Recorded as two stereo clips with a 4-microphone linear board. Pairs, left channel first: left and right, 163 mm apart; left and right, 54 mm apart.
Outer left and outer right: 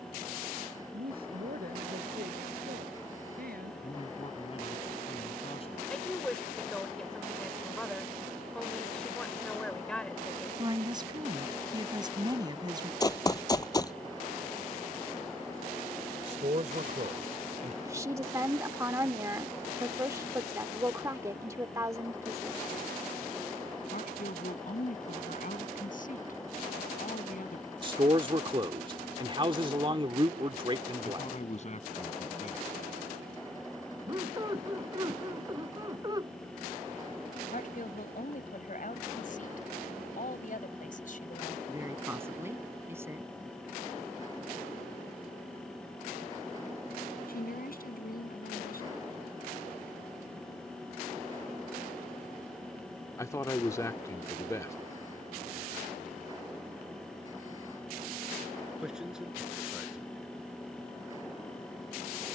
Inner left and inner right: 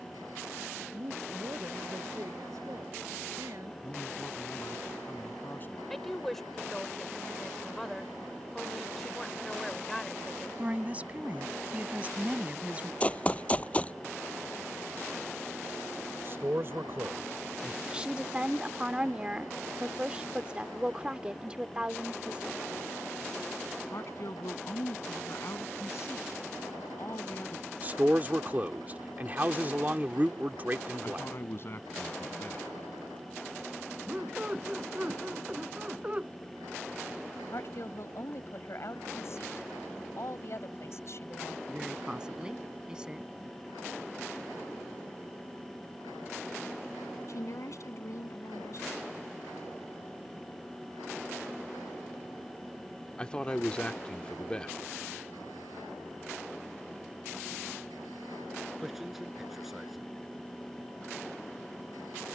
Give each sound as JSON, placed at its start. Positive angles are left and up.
{"t": 0.9, "sound": "a woman speaking", "side_deg": -70}
{"t": 3.8, "sound": "a man speaking", "side_deg": 40}
{"t": 5.9, "sound": "a woman speaking", "side_deg": 5}
{"t": 10.6, "sound": "a woman speaking", "side_deg": -25}
{"t": 13.0, "sound": "running footsteps", "side_deg": 25}
{"t": 16.2, "sound": "a man speaking", "side_deg": -45}
{"t": 17.9, "sound": "a woman speaking", "side_deg": -20}
{"t": 23.9, "sound": "a woman speaking", "side_deg": 55}
{"t": 27.8, "sound": "a man speaking", "side_deg": -30}
{"t": 31.0, "sound": "a man speaking", "side_deg": 45}
{"t": 34.1, "sound": "a squeak", "side_deg": -25}
{"t": 37.5, "sound": "a woman speaking", "side_deg": 55}
{"t": 41.7, "sound": "a woman speaking", "side_deg": -15}
{"t": 47.3, "sound": "a woman speaking", "side_deg": 65}
{"t": 53.2, "sound": "a man speaking", "side_deg": 20}
{"t": 58.8, "sound": "a man speaking", "side_deg": -5}